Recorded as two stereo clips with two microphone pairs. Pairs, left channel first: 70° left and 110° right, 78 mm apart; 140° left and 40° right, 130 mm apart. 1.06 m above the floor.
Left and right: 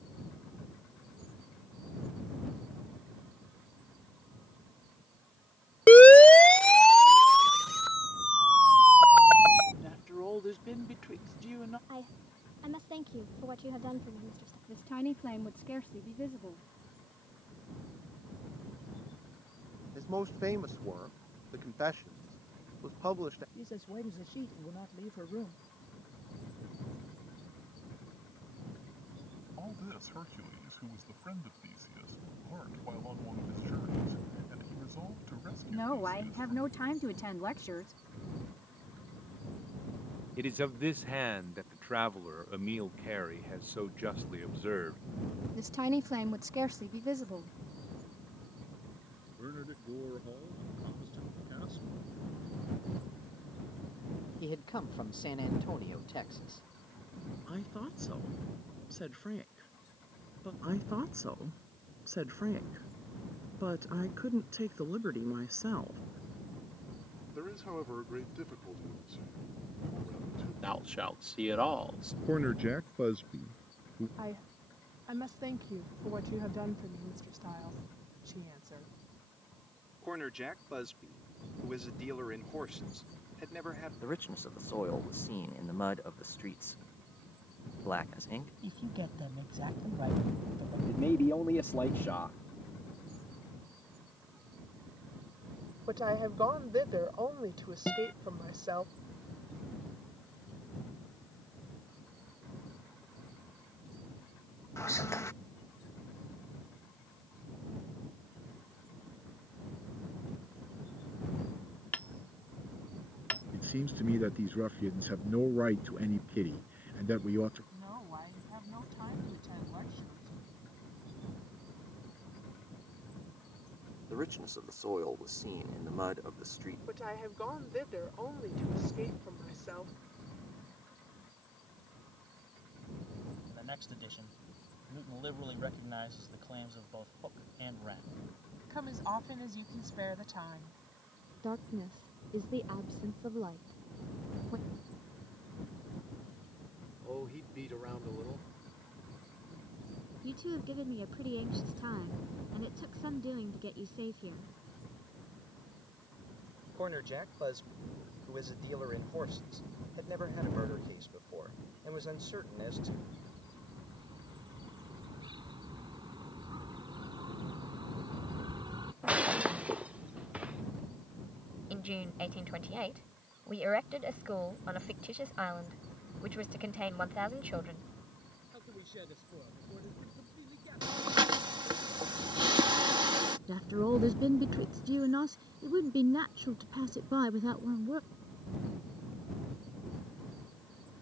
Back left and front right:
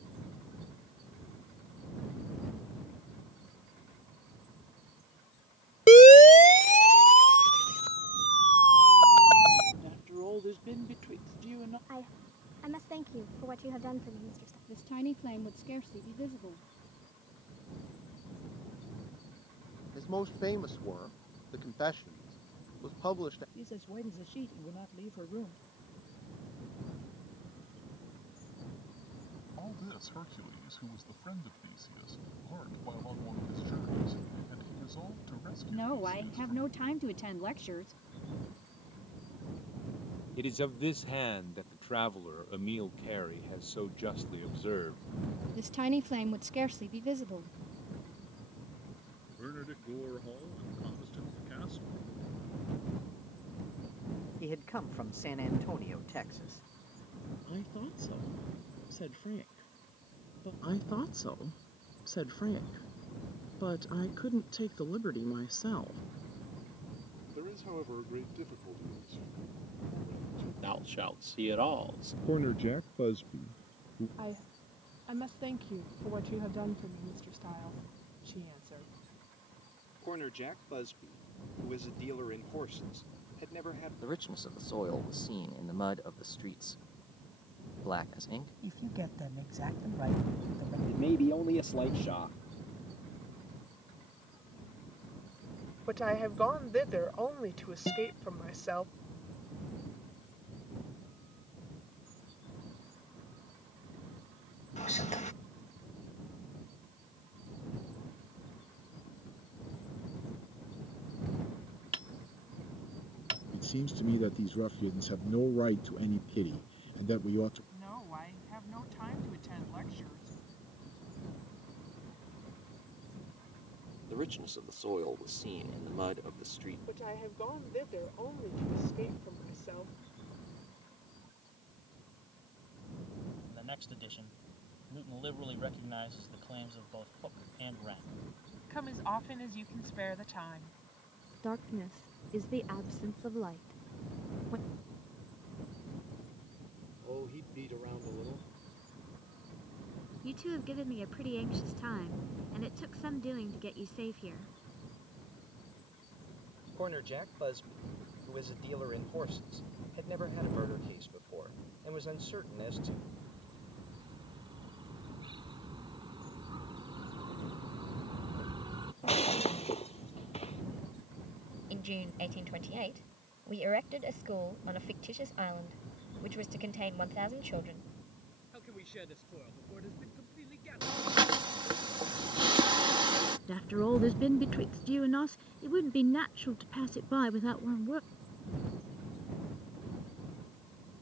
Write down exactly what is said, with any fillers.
After all there's been betwixt you and I... I must thank you for what you have done for me, Mister Stark. This tiny flame would scarcely be visible. His most famous work, The Confessions, was published... She's as white as a sheet and will not leave her room. All this Hercules, who was the friend of Theseus, learned while on one of his journeys, and he resolved to rescue No, Theseus I have no time to attend lectures. It is of this hand that the traveler, Emile Carey, has so justly observed. This tiny flame would scarcely be visible. Bernard at Gore Hall and Coniston Castle. He had come from San Antonio, Texas. I thought so, said Frank. But I thought so, said Frank. But I couldn't take the liberty myself. There is, however, a great difficulty in this. Thou shalt see it all. Corner Jack Busby. Who I, I must thank you for what you have done for me, Mister Styles, she answered. Corner Jack Busby, who is a dealer in horses, had never had... The richness of the soil was seen in the mud of the streets. Black as ink. If you get them exactly right, it may be only a slight shock. But I have gone thither only to escape from myself. It seems to me that these ruffians have no right to any pity, and that we ought to... No, I have no time to attend lectures. The richness of the soil was seen in the mud of the street. But I have gone thither only to escape from myself. In the next edition, Newton liberally recognizes the claims of both Hook and Wren. Come as often as you can spare the time. Darkness is the absence of light. When oh, he'd beat around a little. You two have given me a pretty anxious time, and it took some doing to get you safe here. Corner Jack Busby, who is a dealer in horses, had never had a murder case before, and was uncertain as to... In June eighteen twenty-eight, we erected a school on a fictitious island, which was to contain one thousand children. How can we share the spoil before it has been completely gathered? After all there's been betwixt you and us, it wouldn't be natural to pass it by without one word.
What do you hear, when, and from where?
5.9 s a siren: 135° left; by 9.7 s 175° right
9.8 s a woman speaking: 20° right
11.9 s a woman speaking: 110° right
14.7 s a woman speaking: 135° left
19.9 s a man speaking: 165° right
23.6 s a man speaking: 105° left
29.6 s a man speaking: 165° right
35.7 s a woman speaking: 115° left
40.4 s a man speaking: straight behind
45.5 s a woman speaking: 70° right
49.3 s a man speaking: 135° right
54.4 s a man speaking: 65° left
57.5 s a woman speaking: 155° left
60.6 s a woman speaking: 165° right
67.3 s a man speaking: 30° right
70.6 s a man speaking: 35° right
72.2 s a man speaking: 175° left
74.2 s a woman speaking: 85° right
80.0 s a man speaking: 165° left
84.0 s a man speaking: 110° left
88.6 s a man speaking: 105° right
90.9 s a man speaking: 125° left
95.9 s a woman speaking: 130° right
97.9 s a guitar: 135° left
104.8 s whispering: 120° left
111.9 s hammering: straight ahead
113.5 s a man speaking: straight behind
117.7 s a woman speaking: 135° right
124.1 s a man speaking: 65° right
126.9 s a woman speaking: 160° left
133.5 s a man speaking: 90° right
138.7 s a woman speaking: 145° right
141.4 s a woman speaking: 125° right
147.0 s a man speaking: 25° right
150.2 s a woman speaking: 125° right
156.8 s a man speaking: 90° right
163.1 s a bird: 95° right
169.0 s breaking glass: 175° left
171.7 s a woman speaking: 40° right
178.5 s a man speaking: 135° right
180.8 s breathing: 95° right
183.5 s a woman speaking: 140° right